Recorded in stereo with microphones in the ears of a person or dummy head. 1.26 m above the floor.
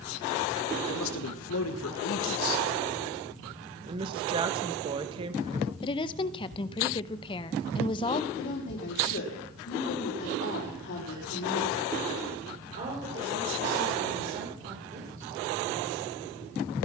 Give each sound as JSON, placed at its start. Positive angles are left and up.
{"t": 0.9, "sound": "a man speaking", "side_deg": 70, "distance_m": 2.0}
{"t": 3.9, "sound": "a woman speaking", "side_deg": -35, "distance_m": 1.7}
{"t": 5.8, "sound": "a woman speaking", "side_deg": 25, "distance_m": 0.9}
{"t": 8.3, "sound": "a woman speaking", "side_deg": 55, "distance_m": 4.0}
{"t": 12.8, "sound": "a woman speaking", "side_deg": -45, "distance_m": 5.5}